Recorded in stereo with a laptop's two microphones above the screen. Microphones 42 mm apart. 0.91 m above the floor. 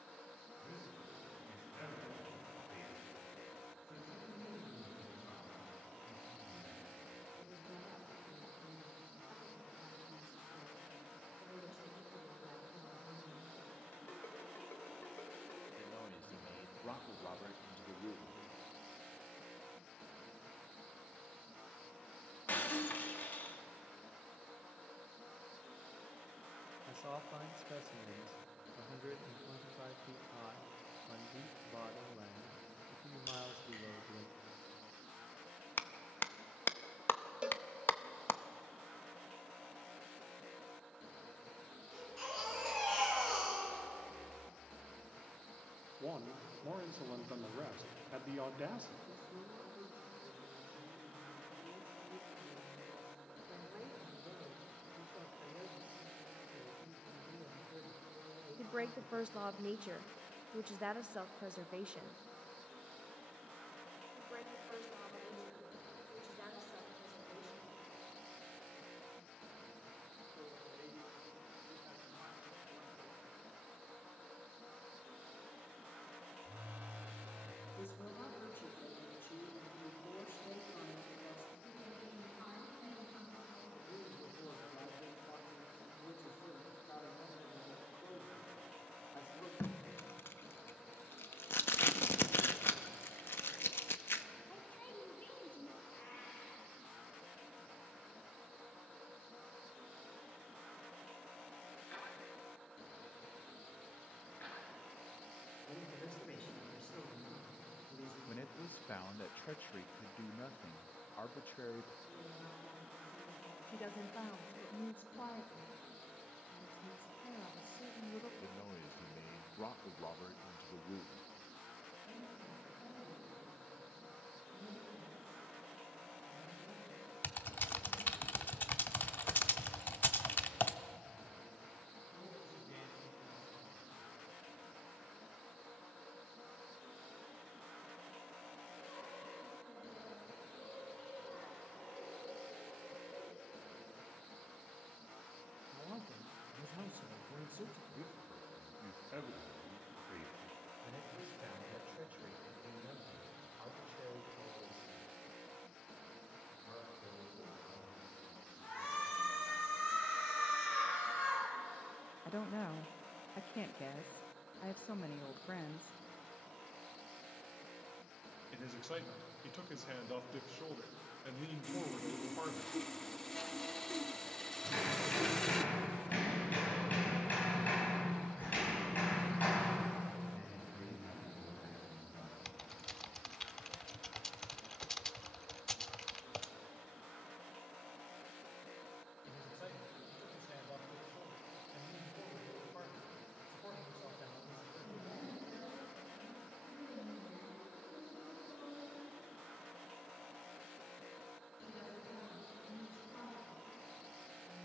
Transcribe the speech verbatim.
The noise he made rattled Robert into the room. I saw fine specimens, one hundred twenty-five feet high, on deep bottom land, a few miles below the lake. One, more insolent than the rest, had the audacity. Mister Robert mentioned the Yosemite Pine Fossil. When late on the road, we saw coyotes sneaking after the evening meal near the Dora Lake. They break the first law of nature, which is that of self-preservation. They break the first law of nature, which is that of self-preservation. For they who had much left over. This robot virtue fed them chewed and threw four stray pines across. Would they be any harm if I did not patrol? The trees were full of ragged foxes, winter servants crowding one another to clothe themselves. I spoke. I tried in vain to make. And the restoration of their stolen property. When it was found that treachery could do nothing, arbitrary. She doesn't bounce, but moves quietly, and takes care of a certain little. The noise he made brought Robert into the room. Cemetery always made it best and majestic. Hope is advancing across the market. How Arthur and his household were in search of this person is evidently crazy. When it was found that treachery could do nothing, arbitrary corrosives. Dracula the Wild Beast. I don't know. I can't guess. I have so many old friends. In his excitement, he took his hand off Dick's shoulder and leaned forward a little farther. In his excitement, he took his hand off Dick's shoulder and leaned forward a little farther, supporting himself down against the earth. And then, brother, huh? What do they do then? Don't they take all their food? She doesn't bounce, but moves quietly.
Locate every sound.
0.6 s a man speaking: 65° left (ahead or behind), 9 m
7.4 s a woman speaking: 10° right (ahead or behind), 3 m
13.9 s a ringtone: 75° left (ahead or behind), 2.5 m
15.8 s a man speaking: 40° left (ahead or behind), 1.4 m
22.5 s breaking glass: 50° left (ahead or behind), 0.9 m
26.9 s a man speaking: 25° right (ahead or behind), 0.8 m
33.3 s a crack: 70° left (ahead or behind), 6 m
35.8 s a clap: 65° left (ahead or behind), 0.6 m
37.4 s a cowbell: 25° right (ahead or behind), 1.0 m
41.9 s a baby crying: 10° left (ahead or behind), 5 m
46.0 s a man speaking: 35° right (ahead or behind), 1.4 m
49.1 s a woman speaking: 55° right (ahead or behind), 2.5 m
53.5 s a woman speaking: 35° right (ahead or behind), 2.5 m
58.6 s a woman speaking: 25° right (ahead or behind), 0.6 m
64.2 s a woman speaking: 10° right (ahead or behind), 3 m
70.3 s a woman speaking: 50° right (ahead or behind), 2.5 m
76.4 s a phone buzzing: 60° right (ahead or behind), 2.5 m
77.8 s a woman speaking: 65° left (ahead or behind), 2 m
81.6 s a woman speaking: 40° left (ahead or behind), 6 m
83.7 s a man speaking: 75° left (ahead or behind), 2.5 m
89.6 s tape being pulled: 70° left (ahead or behind), 0.7 m
94.5 s a man speaking: 40° left (ahead or behind), 1.7 m
95.9 s a cat meowing: 85° left, 6.5 m
101.7 s keys jangling: 50° left (ahead or behind), 8.5 m
105.7 s a man speaking: 25° left (ahead or behind), 2.5 m
108.3 s a man speaking: 50° left (ahead or behind), 0.5 m
112.0 s a woman speaking: 50° left (ahead or behind), 9.5 m
113.7 s a woman speaking: 50° left (ahead or behind), 1.2 m
118.4 s a man speaking: 65° left (ahead or behind), 0.6 m
122.0 s a woman speaking: 65° left (ahead or behind), 6 m
127.2 s typing on a keyboard: 55° left (ahead or behind), 0.6 m
132.1 s a man speaking: 85° left, 7.5 m
138.8 s a woman speaking: 70° left (ahead or behind), 8 m
145.7 s a man speaking: 50° right (ahead or behind), 1.2 m
147.9 s a man speaking: 55° right (ahead or behind), 1.3 m
150.8 s a man speaking: 40° right (ahead or behind), 3.5 m
156.5 s a man speaking: 55° left (ahead or behind), 8.5 m
158.6 s a shout: 60° left (ahead or behind), 9 m
162.2 s a woman speaking: 45° left (ahead or behind), 0.5 m
168.5 s a man speaking: 10° right (ahead or behind), 0.9 m
171.6 s sawing: 10° left (ahead or behind), 0.6 m
174.6 s hammering: 45° left (ahead or behind), 5.5 m
180.3 s a man speaking: 65° left (ahead or behind), 5.5 m
182.4 s typing on a keyboard: 15° left (ahead or behind), 0.5 m
189.3 s a man speaking: 45° left (ahead or behind), 4.5 m
194.8 s a woman speaking: 80° left, 9.5 m
201.6 s a woman speaking: 65° left (ahead or behind), 8.5 m